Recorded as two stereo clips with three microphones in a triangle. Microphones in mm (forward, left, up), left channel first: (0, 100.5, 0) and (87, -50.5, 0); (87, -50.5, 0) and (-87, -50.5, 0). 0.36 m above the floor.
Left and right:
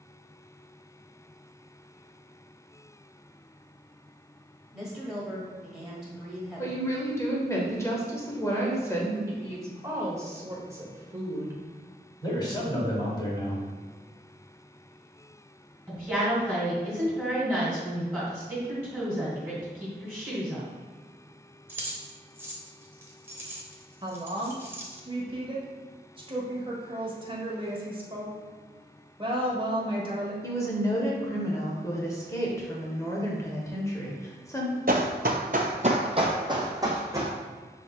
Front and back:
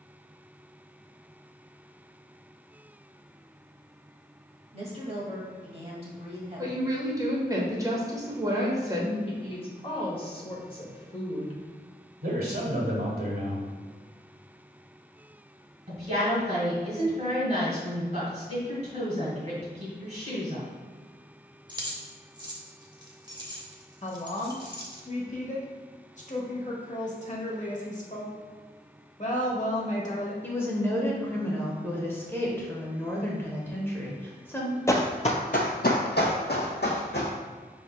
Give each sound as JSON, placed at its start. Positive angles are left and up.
{"t": 4.7, "sound": "a woman speaking", "azimuth_deg": -145, "distance_m": 1.7}
{"t": 6.6, "sound": "a woman speaking", "azimuth_deg": 160, "distance_m": 1.0}
{"t": 9.3, "sound": "a woman speaking", "azimuth_deg": -5, "distance_m": 1.3}
{"t": 12.2, "sound": "a man speaking", "azimuth_deg": 180, "distance_m": 1.7}
{"t": 15.9, "sound": "a woman speaking", "azimuth_deg": -155, "distance_m": 2.0}
{"t": 21.7, "sound": "keys jangling", "azimuth_deg": -130, "distance_m": 0.8}
{"t": 24.0, "sound": "a woman speaking", "azimuth_deg": -15, "distance_m": 1.1}
{"t": 30.4, "sound": "a woman speaking", "azimuth_deg": 65, "distance_m": 0.9}
{"t": 34.9, "sound": "running footsteps", "azimuth_deg": -75, "distance_m": 0.6}